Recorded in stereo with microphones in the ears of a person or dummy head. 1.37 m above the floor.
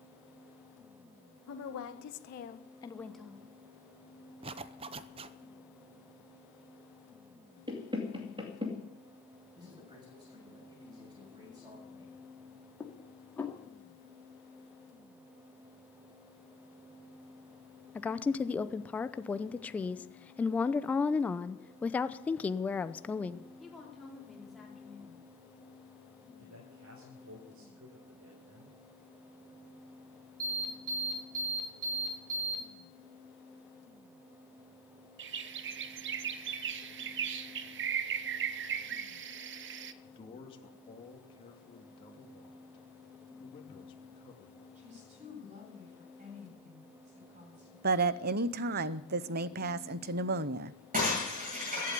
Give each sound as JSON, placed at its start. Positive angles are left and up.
{"t": 1.5, "sound": "a woman speaking", "side_deg": 75, "distance_m": 1.8}
{"t": 4.4, "sound": "a zipper", "side_deg": -30, "distance_m": 0.7}
{"t": 7.7, "sound": "knocking", "side_deg": -25, "distance_m": 2.0}
{"t": 9.6, "sound": "a man speaking", "side_deg": -20, "distance_m": 7.0}
{"t": 12.8, "sound": "dishes clattering", "side_deg": 10, "distance_m": 1.6}
{"t": 17.9, "sound": "a woman speaking", "side_deg": 10, "distance_m": 0.7}
{"t": 23.6, "sound": "a woman speaking", "side_deg": 0, "distance_m": 4.0}
{"t": 26.4, "sound": "a man speaking", "side_deg": -80, "distance_m": 4.0}
{"t": 30.4, "sound": "an alarm", "side_deg": -20, "distance_m": 5.5}
{"t": 35.2, "sound": "a bird", "side_deg": -60, "distance_m": 0.8}
{"t": 40.0, "sound": "a man speaking", "side_deg": 30, "distance_m": 2.5}
{"t": 44.8, "sound": "a woman speaking", "side_deg": -40, "distance_m": 8.0}
{"t": 47.8, "sound": "a woman speaking", "side_deg": -50, "distance_m": 0.6}
{"t": 50.9, "sound": "breaking glass", "side_deg": -35, "distance_m": 8.0}